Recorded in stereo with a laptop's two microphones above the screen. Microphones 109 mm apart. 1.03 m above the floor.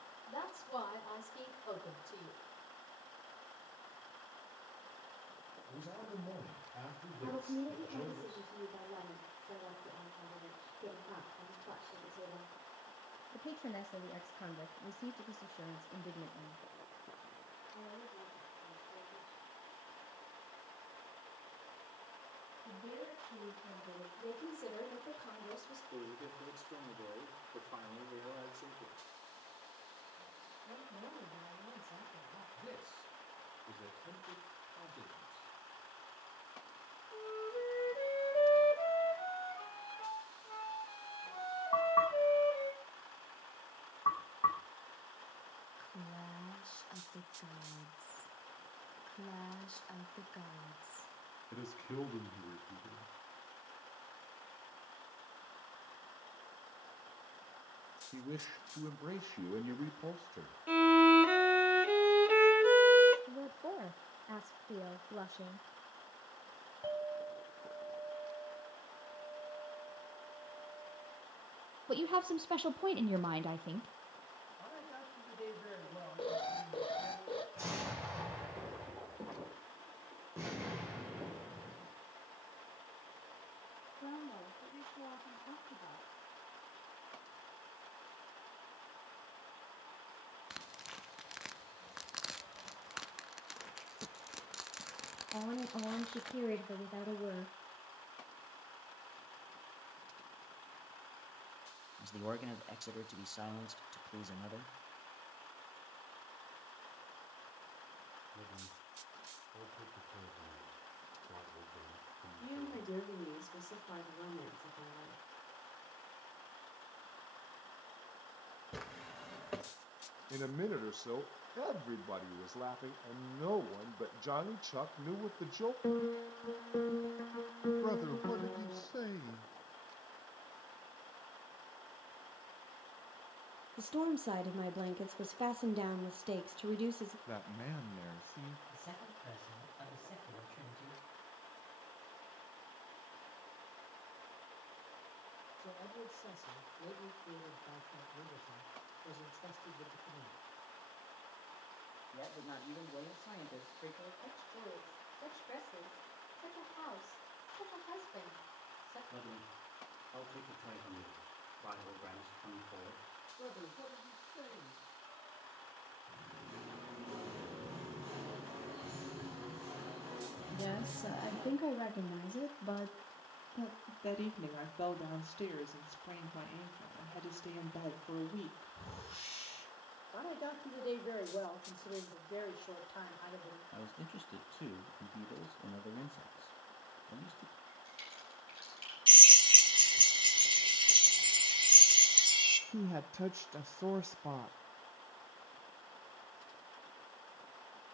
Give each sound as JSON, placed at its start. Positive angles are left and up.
{"t": 0.3, "sound": "a woman speaking", "side_deg": 65, "distance_m": 4.0}
{"t": 5.7, "sound": "a man speaking", "side_deg": -20, "distance_m": 5.5}
{"t": 7.2, "sound": "a woman speaking", "side_deg": -60, "distance_m": 3.5}
{"t": 13.3, "sound": "a woman speaking", "side_deg": 35, "distance_m": 1.2}
{"t": 17.7, "sound": "a woman speaking", "side_deg": 75, "distance_m": 2.5}
{"t": 22.6, "sound": "a woman speaking", "side_deg": -85, "distance_m": 8.5}
{"t": 24.2, "sound": "a woman speaking", "side_deg": 45, "distance_m": 3.0}
{"t": 25.9, "sound": "a man speaking", "side_deg": -40, "distance_m": 3.5}
{"t": 30.6, "sound": "a woman speaking", "side_deg": -85, "distance_m": 5.0}
{"t": 32.5, "sound": "a man speaking", "side_deg": -10, "distance_m": 2.0}
{"t": 37.1, "sound": "a flute", "side_deg": 70, "distance_m": 4.5}
{"t": 41.7, "sound": "knocking", "side_deg": 70, "distance_m": 4.0}
{"t": 45.8, "sound": "a woman speaking", "side_deg": 10, "distance_m": 1.3}
{"t": 51.5, "sound": "a man speaking", "side_deg": 30, "distance_m": 1.9}
{"t": 58.1, "sound": "a man speaking", "side_deg": -35, "distance_m": 1.1}
{"t": 60.7, "sound": "a violin", "side_deg": -15, "distance_m": 0.9}
{"t": 63.3, "sound": "a woman speaking", "side_deg": -35, "distance_m": 0.6}
{"t": 66.8, "sound": "a clink", "side_deg": -40, "distance_m": 3.5}
{"t": 71.9, "sound": "a woman speaking", "side_deg": -55, "distance_m": 0.7}
{"t": 74.6, "sound": "a woman speaking", "side_deg": 10, "distance_m": 6.5}
{"t": 76.2, "sound": "an alarm", "side_deg": 55, "distance_m": 1.3}
{"t": 77.5, "sound": "an explosion", "side_deg": -30, "distance_m": 5.0}
{"t": 84.0, "sound": "a woman speaking", "side_deg": 75, "distance_m": 4.0}
{"t": 90.5, "sound": "tearing paper", "side_deg": -5, "distance_m": 0.8}
{"t": 95.3, "sound": "a woman speaking", "side_deg": 15, "distance_m": 1.3}
{"t": 102.0, "sound": "a man speaking", "side_deg": -5, "distance_m": 1.5}
{"t": 108.3, "sound": "a man speaking", "side_deg": -70, "distance_m": 3.0}
{"t": 112.4, "sound": "a woman speaking", "side_deg": 45, "distance_m": 3.0}
{"t": 118.7, "sound": "a drawer", "side_deg": 0, "distance_m": 2.0}
{"t": 120.3, "sound": "a man speaking", "side_deg": -40, "distance_m": 1.0}
{"t": 125.8, "sound": "a piano", "side_deg": 35, "distance_m": 0.9}
{"t": 127.8, "sound": "a man speaking", "side_deg": 35, "distance_m": 0.6}
{"t": 133.8, "sound": "a woman speaking", "side_deg": -60, "distance_m": 1.1}
{"t": 137.3, "sound": "a man speaking", "side_deg": 20, "distance_m": 0.5}
{"t": 138.7, "sound": "a man speaking", "side_deg": 10, "distance_m": 5.5}
{"t": 145.6, "sound": "a man speaking", "side_deg": 80, "distance_m": 2.5}
{"t": 152.1, "sound": "a man speaking", "side_deg": 35, "distance_m": 1.5}
{"t": 154.2, "sound": "a woman speaking", "side_deg": 35, "distance_m": 5.5}
{"t": 159.1, "sound": "a man speaking", "side_deg": -25, "distance_m": 6.0}
{"t": 163.4, "sound": "a man speaking", "side_deg": 45, "distance_m": 4.0}
{"t": 166.1, "sound": "singing", "side_deg": -75, "distance_m": 9.5}
{"t": 170.5, "sound": "a woman speaking", "side_deg": 50, "distance_m": 2.0}
{"t": 174.0, "sound": "a woman speaking", "side_deg": 75, "distance_m": 2.0}
{"t": 178.8, "sound": "a whoosh", "side_deg": 80, "distance_m": 2.5}
{"t": 180.1, "sound": "a woman speaking", "side_deg": 50, "distance_m": 3.0}
{"t": 183.7, "sound": "a man speaking", "side_deg": 65, "distance_m": 1.3}
{"t": 187.7, "sound": "a crack", "side_deg": -75, "distance_m": 7.5}
{"t": 189.1, "sound": "a drill", "side_deg": -50, "distance_m": 1.1}
{"t": 192.7, "sound": "a woman speaking", "side_deg": -25, "distance_m": 0.7}